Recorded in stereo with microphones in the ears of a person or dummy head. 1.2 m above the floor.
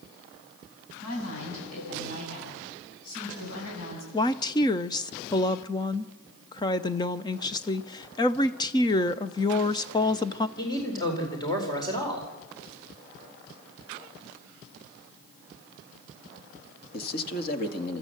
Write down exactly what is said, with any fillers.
My mind, if it might have, seems to undergone. Why tears, beloved one? Cried the gnome anxiously. Every tear of yours falls upon... He needn't open the door for us at all. His sister is everything in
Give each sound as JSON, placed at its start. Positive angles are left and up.
{"t": 1.0, "sound": "a woman speaking", "side_deg": 85, "distance_m": 9.5}
{"t": 4.1, "sound": "a woman speaking", "side_deg": 15, "distance_m": 0.5}
{"t": 10.6, "sound": "a man speaking", "side_deg": 20, "distance_m": 4.0}
{"t": 16.9, "sound": "a man speaking", "side_deg": 60, "distance_m": 1.8}